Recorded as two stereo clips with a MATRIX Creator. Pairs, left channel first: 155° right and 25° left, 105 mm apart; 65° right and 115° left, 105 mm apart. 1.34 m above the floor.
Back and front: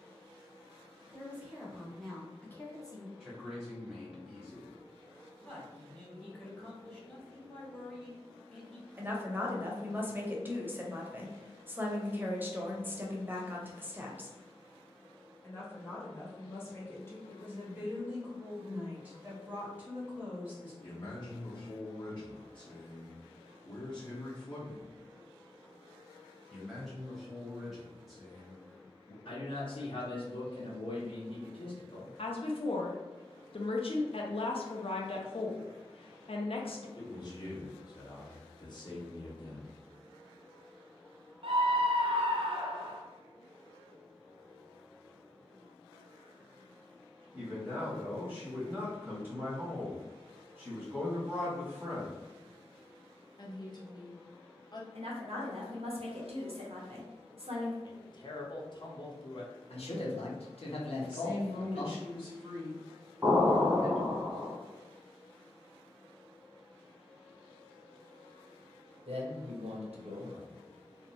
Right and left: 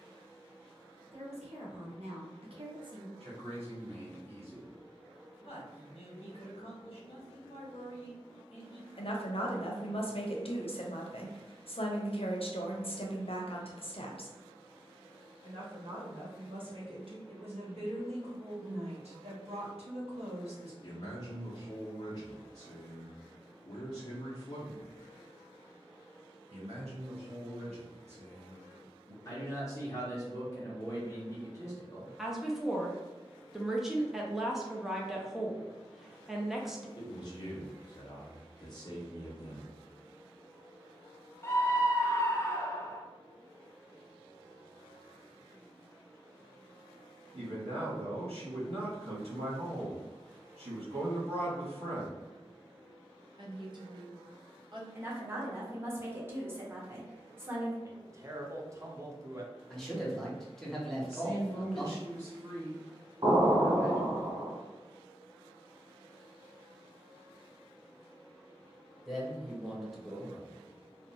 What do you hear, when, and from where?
1.1 s a woman speaking: 95° left, 1.3 m; by 3.1 s 160° left, 0.7 m
3.2 s a man speaking: 105° left, 1.4 m
5.4 s a man speaking: 85° right, 1.1 m
9.0 s a woman speaking: 50° right, 0.6 m
15.4 s a woman speaking: 135° left, 1.0 m
17.3 s a woman speaking: 95° left, 1.4 m
20.8 s a man speaking: 110° right, 0.6 m
26.5 s a man speaking: 110° left, 1.2 m
29.2 s a man speaking: 125° right, 0.7 m
32.2 s a woman speaking: 160° right, 0.5 m
37.0 s a man speaking: 115° right, 0.8 m
41.4 s a scream: 5° right, 0.6 m
47.3 s a man speaking: 95° left, 1.6 m
53.4 s a woman speaking: 155° left, 0.7 m
55.0 s a woman speaking: 45° left, 0.8 m
57.9 s a man speaking: 170° left, 0.5 m
59.7 s a man speaking: 155° right, 0.8 m
61.0 s a woman speaking: 65° left, 1.0 m
63.2 s an explosion: 90° left, 1.7 m
69.0 s a man speaking: 20° left, 0.8 m